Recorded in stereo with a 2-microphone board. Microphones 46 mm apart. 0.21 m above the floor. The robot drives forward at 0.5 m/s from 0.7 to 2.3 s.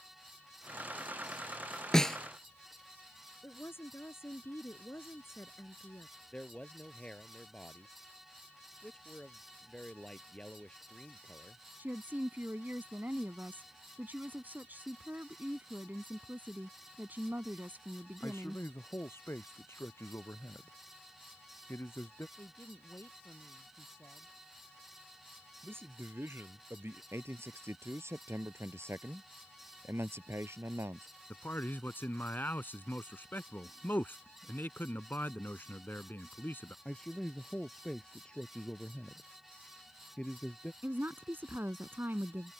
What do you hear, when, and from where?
1.9 s a snare drum: 15° left (ahead or behind); by 2.2 s 10° left (ahead or behind)
3.4 s a woman speaking: 65° left (ahead or behind)
6.3 s a man speaking: 25° left (ahead or behind)
11.8 s a woman speaking: 45° right (ahead or behind)
18.2 s a man speaking: 65° left (ahead or behind)
22.4 s a woman speaking: 65° left (ahead or behind)
25.6 s a man speaking: 60° right (ahead or behind)
27.1 s a man speaking: 75° right (ahead or behind)
31.3 s a man speaking: 50° left (ahead or behind)
36.9 s a man speaking: 20° left (ahead or behind)
40.8 s a woman speaking: 50° right (ahead or behind)